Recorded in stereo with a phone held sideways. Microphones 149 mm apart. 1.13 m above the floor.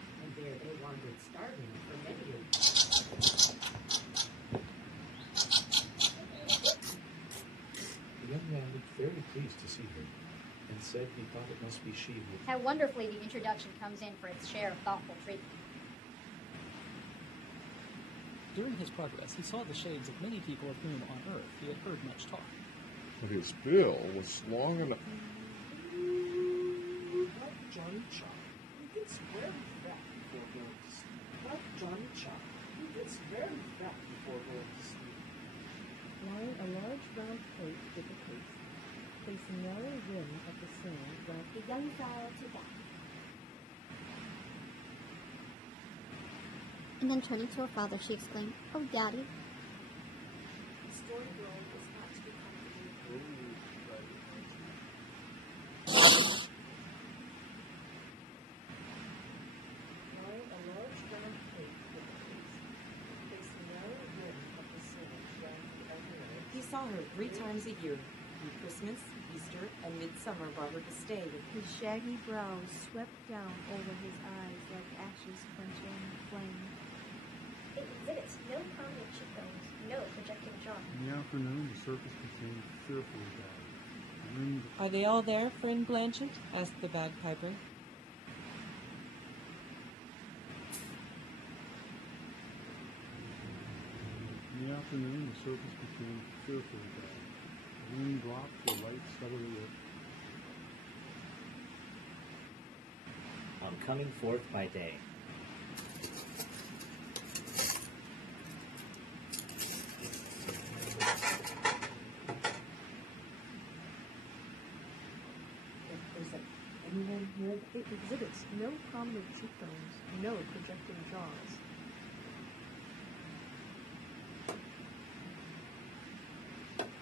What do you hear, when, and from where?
0.2 s a woman speaking: 15° right (ahead or behind), 4 m
2.5 s a bird: 35° right (ahead or behind), 1.6 m
6.8 s tape being pulled: 30° right (ahead or behind), 5 m
8.2 s a man speaking: 60° right (ahead or behind), 3 m
12.5 s a woman speaking: centre (ahead or behind), 1.6 m
18.6 s a man speaking: 40° left (ahead or behind), 0.6 m
23.2 s a man speaking: 75° left (ahead or behind), 0.5 m
25.1 s singing: 30° right (ahead or behind), 4.5 m
27.4 s a man speaking: 60° right (ahead or behind), 1.5 m
31.4 s a man speaking: 55° right (ahead or behind), 3 m
36.2 s a woman speaking: 35° left (ahead or behind), 0.7 m
41.5 s a woman speaking: 45° left (ahead or behind), 1.9 m
47.0 s a woman speaking: 30° left (ahead or behind), 0.5 m
50.9 s a woman speaking: 35° right (ahead or behind), 4.5 m
53.0 s a man speaking: 20° left (ahead or behind), 2.5 m
55.9 s a whoosh: 35° right (ahead or behind), 0.5 m
60.1 s a woman speaking: 70° right (ahead or behind), 4.5 m
66.5 s a woman speaking: centre (ahead or behind), 1.6 m
71.5 s a woman speaking: 10° right (ahead or behind), 1.0 m
77.8 s a woman speaking: 10° right (ahead or behind), 4 m
80.9 s a man speaking: 25° left (ahead or behind), 0.7 m
84.8 s a woman speaking: 40° right (ahead or behind), 0.7 m
90.7 s a dropped coin: 35° left (ahead or behind), 1.9 m
93.1 s a sliding door: 65° right (ahead or behind), 2 m
94.5 s a man speaking: 40° left (ahead or behind), 0.7 m
98.7 s breaking glass: 35° right (ahead or behind), 1.3 m
103.6 s a man speaking: 70° right (ahead or behind), 1.6 m
105.8 s crumpling: 75° left (ahead or behind), 1.5 m
110.6 s dishes clattering: 5° right (ahead or behind), 3 m
115.9 s a woman speaking: 30° right (ahead or behind), 4.5 m
117.7 s a woman speaking: 15° right (ahead or behind), 1.2 m
124.5 s chopping: 55° right (ahead or behind), 2.5 m